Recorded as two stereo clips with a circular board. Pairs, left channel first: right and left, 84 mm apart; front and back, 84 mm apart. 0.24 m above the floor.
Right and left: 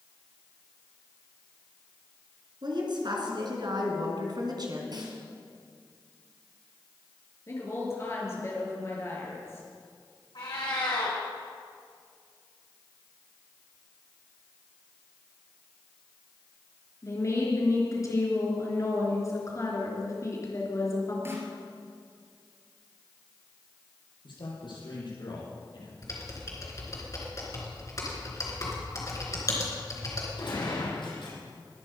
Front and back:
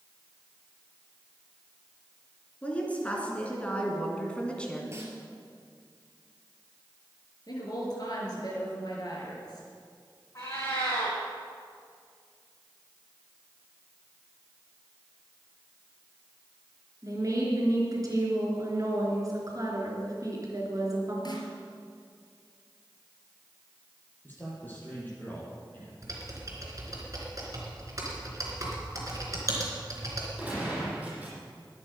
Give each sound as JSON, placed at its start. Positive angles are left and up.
{"t": 2.6, "sound": "a woman speaking", "azimuth_deg": 75, "distance_m": 3.5}
{"t": 4.9, "sound": "a snare drum", "azimuth_deg": 125, "distance_m": 2.5}
{"t": 7.5, "sound": "a woman speaking", "azimuth_deg": -30, "distance_m": 5.0}
{"t": 10.3, "sound": "a cat meowing", "azimuth_deg": -50, "distance_m": 4.5}
{"t": 17.0, "sound": "a woman speaking", "azimuth_deg": -140, "distance_m": 3.5}
{"t": 21.2, "sound": "a snare drum", "azimuth_deg": 30, "distance_m": 2.0}
{"t": 24.2, "sound": "a man speaking", "azimuth_deg": -65, "distance_m": 5.5}
{"t": 26.0, "sound": "typing on a keyboard", "azimuth_deg": -135, "distance_m": 3.0}
{"t": 30.4, "sound": "a gunshot", "azimuth_deg": -105, "distance_m": 6.5}